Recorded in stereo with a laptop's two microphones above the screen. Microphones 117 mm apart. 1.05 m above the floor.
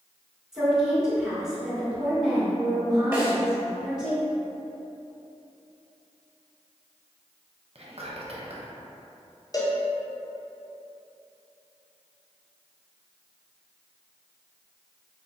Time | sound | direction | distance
0.5 | a woman speaking | 5° right (ahead or behind) | 1.4 m
3.1 | a snare drum | 15° right (ahead or behind) | 2.0 m
7.8 | whispering | 55° right (ahead or behind) | 0.9 m
9.5 | a cowbell | 30° left (ahead or behind) | 0.6 m